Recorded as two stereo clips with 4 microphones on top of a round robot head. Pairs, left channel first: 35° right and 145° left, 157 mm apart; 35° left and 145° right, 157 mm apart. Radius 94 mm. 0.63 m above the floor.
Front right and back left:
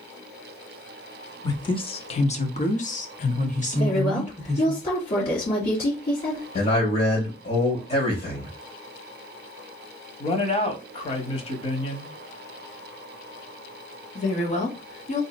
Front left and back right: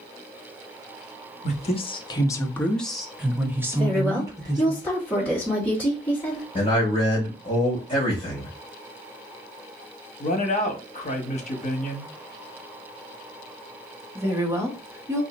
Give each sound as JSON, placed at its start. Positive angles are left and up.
{"t": 1.4, "sound": "a woman speaking", "azimuth_deg": 20, "distance_m": 0.9}
{"t": 3.7, "sound": "a woman speaking", "azimuth_deg": -40, "distance_m": 1.6}
{"t": 6.5, "sound": "a man speaking", "azimuth_deg": -10, "distance_m": 1.4}
{"t": 10.2, "sound": "a man speaking", "azimuth_deg": 5, "distance_m": 1.2}
{"t": 14.2, "sound": "a woman speaking", "azimuth_deg": -70, "distance_m": 1.3}